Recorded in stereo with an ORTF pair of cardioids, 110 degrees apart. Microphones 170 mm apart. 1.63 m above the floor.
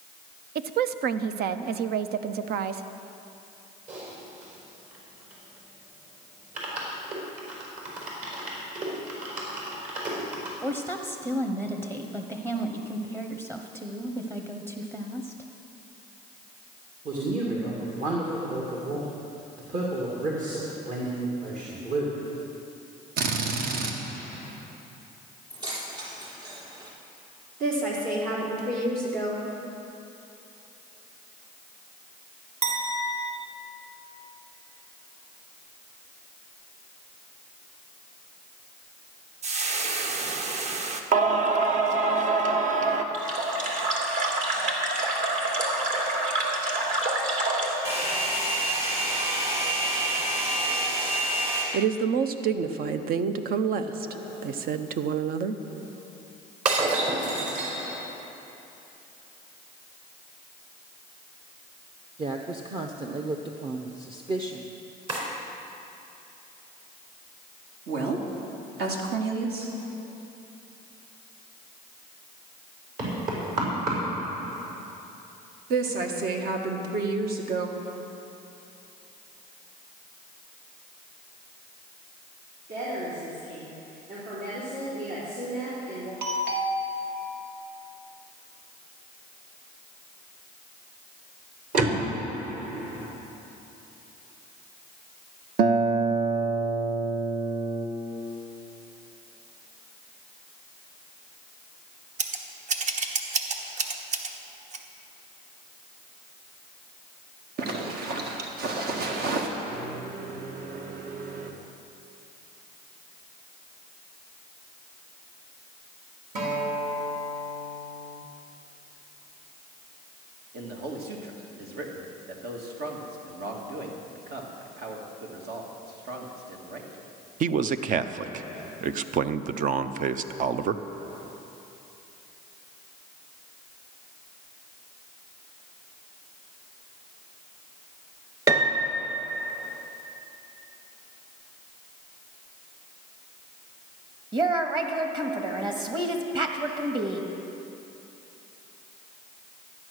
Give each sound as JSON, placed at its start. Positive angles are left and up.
{"t": 0.6, "sound": "a woman speaking", "azimuth_deg": -70, "distance_m": 0.7}
{"t": 3.9, "sound": "typing on a keyboard", "azimuth_deg": -55, "distance_m": 5.0}
{"t": 10.6, "sound": "a woman speaking", "azimuth_deg": -15, "distance_m": 1.1}
{"t": 17.1, "sound": "a man speaking", "azimuth_deg": -50, "distance_m": 2.5}
{"t": 23.2, "sound": "a drill", "azimuth_deg": -65, "distance_m": 1.6}
{"t": 25.5, "sound": "keys jangling", "azimuth_deg": -30, "distance_m": 3.5}
{"t": 27.6, "sound": "a woman speaking", "azimuth_deg": -65, "distance_m": 4.0}
{"t": 32.6, "sound": "a clink", "azimuth_deg": -35, "distance_m": 3.5}
{"t": 39.4, "sound": "frying", "azimuth_deg": -40, "distance_m": 1.2}
{"t": 41.1, "sound": "singing", "azimuth_deg": -45, "distance_m": 1.0}
{"t": 43.1, "sound": "a running tap", "azimuth_deg": -50, "distance_m": 2.5}
{"t": 47.9, "sound": "a hair dryer", "azimuth_deg": -40, "distance_m": 4.5}
{"t": 51.7, "sound": "a woman speaking", "azimuth_deg": -60, "distance_m": 0.9}
{"t": 56.6, "sound": "breaking glass", "azimuth_deg": -50, "distance_m": 4.5}
{"t": 62.2, "sound": "a woman speaking", "azimuth_deg": -30, "distance_m": 0.9}
{"t": 65.1, "sound": "a drawer", "azimuth_deg": -35, "distance_m": 4.0}
{"t": 67.9, "sound": "a woman speaking", "azimuth_deg": -70, "distance_m": 2.5}
{"t": 73.0, "sound": "knocking", "azimuth_deg": -60, "distance_m": 5.5}
{"t": 75.7, "sound": "a woman speaking", "azimuth_deg": -65, "distance_m": 1.8}
{"t": 82.7, "sound": "a woman speaking", "azimuth_deg": -70, "distance_m": 4.0}
{"t": 86.2, "sound": "a doorbell", "azimuth_deg": -65, "distance_m": 2.5}
{"t": 91.7, "sound": "a door slam", "azimuth_deg": -50, "distance_m": 4.5}
{"t": 95.6, "sound": "a guitar", "azimuth_deg": -60, "distance_m": 1.4}
{"t": 102.2, "sound": "scissors", "azimuth_deg": -45, "distance_m": 1.3}
{"t": 107.6, "sound": "a zipper", "azimuth_deg": -65, "distance_m": 1.7}
{"t": 109.7, "sound": "a microwave", "azimuth_deg": -60, "distance_m": 1.6}
{"t": 116.3, "sound": "a guitar", "azimuth_deg": -50, "distance_m": 3.5}
{"t": 120.5, "sound": "a man speaking", "azimuth_deg": -70, "distance_m": 2.5}
{"t": 127.4, "sound": "a man speaking", "azimuth_deg": -50, "distance_m": 0.7}
{"t": 138.5, "sound": "a piano", "azimuth_deg": -25, "distance_m": 2.0}
{"t": 144.3, "sound": "a woman speaking", "azimuth_deg": -30, "distance_m": 1.7}